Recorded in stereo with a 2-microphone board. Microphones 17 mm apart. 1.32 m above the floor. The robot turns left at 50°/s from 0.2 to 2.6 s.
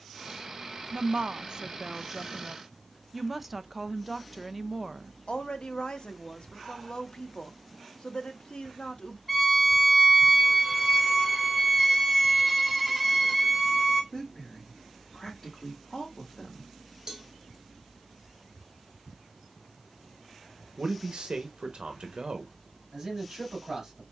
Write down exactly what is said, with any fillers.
"Mamma," said Belle, jumping up, "you must not call him doctor any more." Already rising was with some low people, so that it pleased not Blueberry, practically all of them. Would it be safe for Tom to go? As in a trip across the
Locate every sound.
0.9 s a woman speaking: 85° right, 0.5 m; by 5.1 s 170° right, 0.5 m
5.3 s a woman speaking: 70° left (ahead or behind), 1.0 m
9.3 s a violin: 5° right (ahead or behind), 1.4 m
14.1 s a woman speaking: 45° left (ahead or behind), 2 m
17.1 s a cowbell: 35° right (ahead or behind), 0.9 m
20.8 s a man speaking: 75° right (ahead or behind), 0.9 m
22.9 s a man speaking: 35° right (ahead or behind), 3 m